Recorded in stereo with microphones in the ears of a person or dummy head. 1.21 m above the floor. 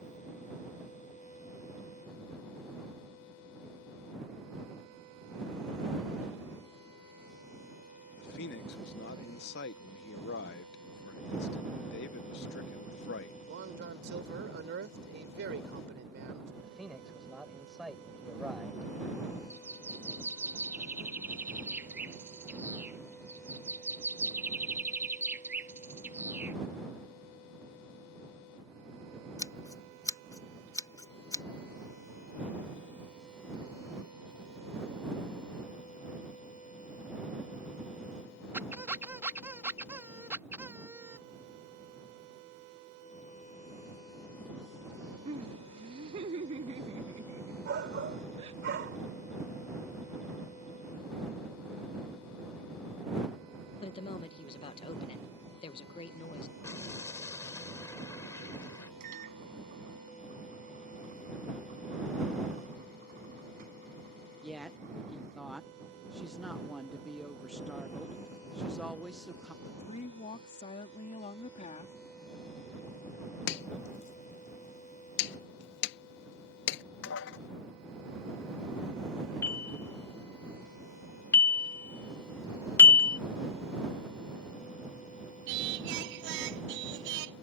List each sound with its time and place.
8.2 s a man speaking: 55° left (ahead or behind)
13.5 s a man speaking: 65° right (ahead or behind)
16.6 s a man speaking: centre (ahead or behind)
19.5 s a bird: 10° right (ahead or behind)
29.4 s scissors: 15° left (ahead or behind)
38.5 s a squeak: 15° right (ahead or behind)
45.2 s laughter: 30° right (ahead or behind)
47.6 s a shout: 60° right (ahead or behind)
53.8 s a woman speaking: 30° left (ahead or behind)
56.6 s an explosion: 20° left (ahead or behind)
59.0 s a microwave: 45° right (ahead or behind)
64.4 s a woman speaking: 5° right (ahead or behind)
69.6 s a woman speaking: 35° left (ahead or behind)
73.5 s chopping: 60° left (ahead or behind)
77.0 s dishes clattering: 70° left (ahead or behind)
79.4 s a bell: 15° left (ahead or behind)
85.5 s singing: 65° right (ahead or behind)